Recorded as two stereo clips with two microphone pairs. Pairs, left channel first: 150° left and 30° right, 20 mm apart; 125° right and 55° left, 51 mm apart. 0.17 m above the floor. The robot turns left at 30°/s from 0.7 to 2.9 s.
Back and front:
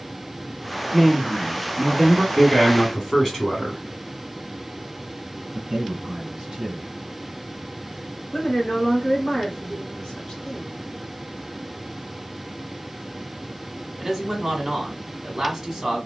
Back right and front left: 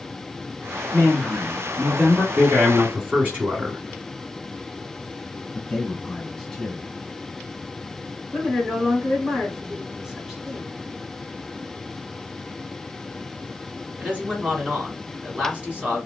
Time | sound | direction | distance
0.9 | a man speaking | 170° left | 1.2 m
2.3 | a man speaking | 95° left | 2 m
5.5 | a man speaking | 40° right | 1.4 m
8.3 | a woman speaking | 135° left | 1.3 m
14.0 | a man speaking | 25° left | 1.3 m